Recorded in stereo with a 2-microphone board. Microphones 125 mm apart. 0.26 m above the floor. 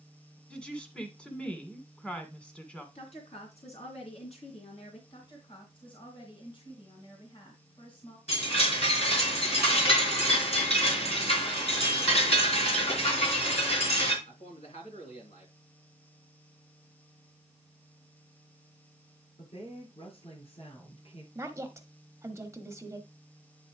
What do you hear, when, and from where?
0.5 s a woman speaking: 10° left (ahead or behind), 1.8 m
3.0 s a woman speaking: 65° left (ahead or behind), 3 m
5.1 s a woman speaking: 45° left (ahead or behind), 3 m
8.3 s a chime: 60° left (ahead or behind), 3 m
14.2 s a man speaking: 70° left (ahead or behind), 2.5 m
19.4 s a woman speaking: 60° left (ahead or behind), 3 m
21.4 s a woman speaking: 25° right (ahead or behind), 1.1 m